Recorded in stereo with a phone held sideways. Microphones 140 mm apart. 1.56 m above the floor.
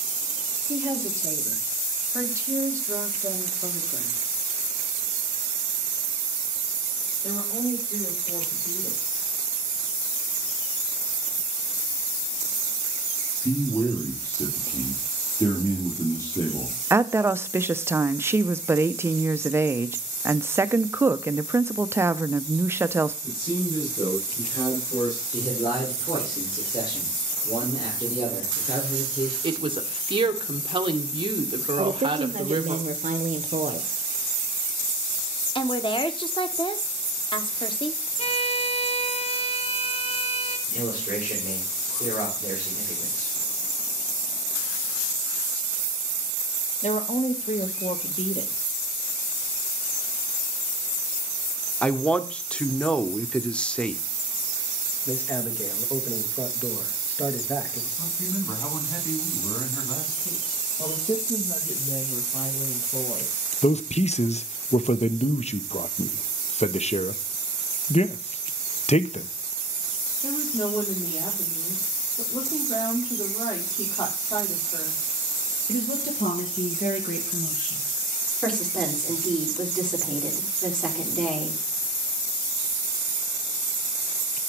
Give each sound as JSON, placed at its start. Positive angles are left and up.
{"t": 0.7, "sound": "a woman speaking", "side_deg": -20, "distance_m": 2.0}
{"t": 7.2, "sound": "a woman speaking", "side_deg": 50, "distance_m": 6.0}
{"t": 13.4, "sound": "a man speaking", "side_deg": 25, "distance_m": 3.0}
{"t": 16.9, "sound": "a woman speaking", "side_deg": -15, "distance_m": 0.5}
{"t": 23.2, "sound": "a man speaking", "side_deg": 40, "distance_m": 7.5}
{"t": 25.3, "sound": "a man speaking", "side_deg": 35, "distance_m": 6.0}
{"t": 29.4, "sound": "a woman speaking", "side_deg": -40, "distance_m": 1.3}
{"t": 31.8, "sound": "a woman speaking", "side_deg": -60, "distance_m": 0.8}
{"t": 35.5, "sound": "a woman speaking", "side_deg": 35, "distance_m": 1.0}
{"t": 38.2, "sound": "a violin", "side_deg": 45, "distance_m": 1.0}
{"t": 40.7, "sound": "a man speaking", "side_deg": 65, "distance_m": 5.0}
{"t": 46.8, "sound": "a woman speaking", "side_deg": 60, "distance_m": 1.4}
{"t": 51.8, "sound": "a man speaking", "side_deg": 10, "distance_m": 0.6}
{"t": 55.0, "sound": "a man speaking", "side_deg": 15, "distance_m": 1.6}
{"t": 58.0, "sound": "a man speaking", "side_deg": 35, "distance_m": 3.0}
{"t": 60.8, "sound": "a woman speaking", "side_deg": 30, "distance_m": 1.8}
{"t": 63.6, "sound": "a man speaking", "side_deg": 50, "distance_m": 0.6}
{"t": 70.2, "sound": "a woman speaking", "side_deg": 30, "distance_m": 5.0}
{"t": 75.7, "sound": "a woman speaking", "side_deg": 75, "distance_m": 1.9}
{"t": 78.4, "sound": "a woman speaking", "side_deg": 5, "distance_m": 4.0}